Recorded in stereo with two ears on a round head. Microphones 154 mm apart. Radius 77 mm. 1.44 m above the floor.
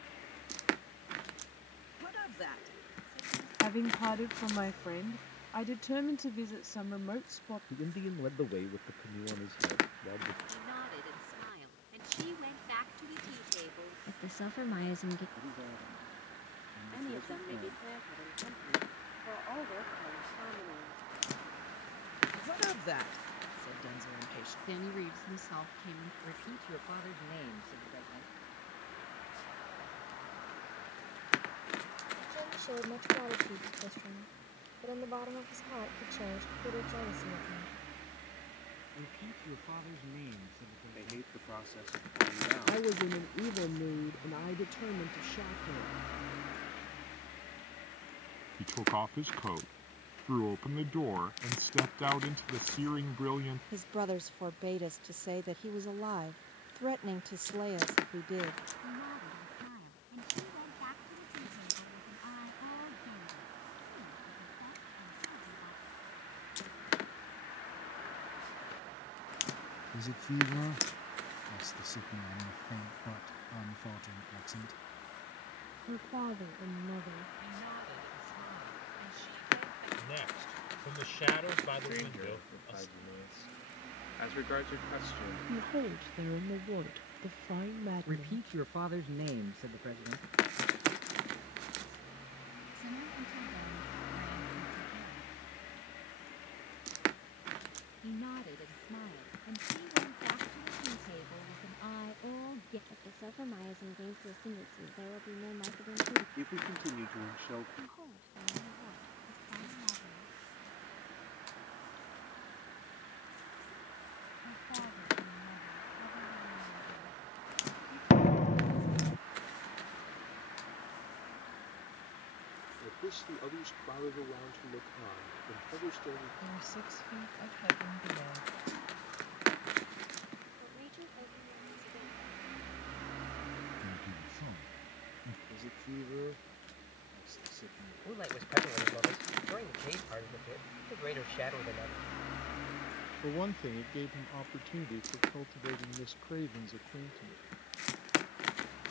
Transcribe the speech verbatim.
What of that? Having parted from my friend, I determined to visit some remote spot. The Indian led the way with the canoe on his head, while the... He nodded and smiled, and she went back to the tea table. If the Self-Mayas and any of them may be planted in company, for all their colors harmony. What of that? Said Denzel impatiently. Danny Reeves himself came in. Repeat your father's name, said the redhead. Jim showed much gratitude to Tristram, but in the bottom of his heart he cherished bitter jealousy of him. Repeat your father's name, said the redhead. I hate the process of playing down. I was in an evil mood, and I determined to shock him. He took off his coat, threw open the door, and stepped out into the searing brilliance. His brothers forbade us to say that he was alive, threatening to slay us if we did. He nodded and smiled, and she went back to the tea table with an eye all gaiety, pleased with her French and Susie by... Is it fever? Asked the sick man in a faint but unfaltering accent. Her father and mother. He nodded and smiled, and she went back. Next, from the shadows by the Stranger, window, replied Eumaeus. As regards your question, behold there in the wood the fine madman. Repeat your father's name, said the president. Simmer until done, drain and keep warm. He nodded and smiled, and she went back to the tea table with an eye all get. If the Self-Mayas gains the ascendancy, there will be no mark of imprudence. If we continue to unshell... Behold there in the wood the fine madman. Her father and mother, heaven remind you. Repeat... At this the others crowded around to look on, and Featherstone... There were six feet of heaven below. But Regent opened their eyes again. Don't be so. Is it fever? Asked the sick man. Moonlight was present with his brothers during the cave part of the fit, a greater shadow than ever. For one thing, it gave him opportunity for cultivating Miss Craven's acquaintance.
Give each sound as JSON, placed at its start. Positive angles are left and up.
{"t": 2.0, "sound": "a woman speaking", "side_deg": 85}
{"t": 3.6, "sound": "a woman speaking", "side_deg": 20}
{"t": 7.7, "sound": "a man speaking", "side_deg": 55}
{"t": 10.5, "sound": "a woman speaking", "side_deg": -75}
{"t": 14.1, "sound": "a woman speaking", "side_deg": 70}
{"t": 15.4, "sound": "a man speaking", "side_deg": -50}
{"t": 16.9, "sound": "a woman speaking", "side_deg": 10}
{"t": 22.4, "sound": "a woman speaking", "side_deg": 55}
{"t": 24.7, "sound": "a woman speaking", "side_deg": 75}
{"t": 26.2, "sound": "a man speaking", "side_deg": 50}
{"t": 32.2, "sound": "a woman speaking", "side_deg": -20}
{"t": 39.0, "sound": "a man speaking", "side_deg": -45}
{"t": 41.0, "sound": "a man speaking", "side_deg": 10}
{"t": 42.6, "sound": "a woman speaking", "side_deg": 50}
{"t": 48.6, "sound": "a man speaking", "side_deg": -10}
{"t": 53.7, "sound": "a woman speaking", "side_deg": -30}
{"t": 58.8, "sound": "a woman speaking", "side_deg": -85}
{"t": 64.8, "sound": "a camera shutter", "side_deg": -65}
{"t": 69.9, "sound": "a man speaking", "side_deg": 20}
{"t": 75.9, "sound": "a woman speaking", "side_deg": -40}
{"t": 77.4, "sound": "a woman speaking", "side_deg": -80}
{"t": 80.0, "sound": "a man speaking", "side_deg": 45}
{"t": 81.9, "sound": "a man speaking", "side_deg": 70}
{"t": 85.5, "sound": "a woman speaking", "side_deg": -50}
{"t": 88.1, "sound": "a man speaking", "side_deg": -75}
{"t": 92.8, "sound": "a woman speaking", "side_deg": -55}
{"t": 98.0, "sound": "a woman speaking", "side_deg": 55}
{"t": 102.9, "sound": "a woman speaking", "side_deg": 0}
{"t": 106.4, "sound": "a man speaking", "side_deg": -10}
{"t": 107.8, "sound": "a woman speaking", "side_deg": -10}
{"t": 114.4, "sound": "a woman speaking", "side_deg": 55}
{"t": 118.1, "sound": "a door slam", "side_deg": 40}
{"t": 122.8, "sound": "a man speaking", "side_deg": 35}
{"t": 126.4, "sound": "a woman speaking", "side_deg": 55}
{"t": 128.7, "sound": "a snare drum", "side_deg": -70}
{"t": 130.6, "sound": "a woman speaking", "side_deg": -50}
{"t": 133.8, "sound": "a man speaking", "side_deg": -80}
{"t": 135.5, "sound": "a man speaking", "side_deg": -50}
{"t": 138.1, "sound": "a man speaking", "side_deg": 5}
{"t": 143.2, "sound": "a man speaking", "side_deg": 30}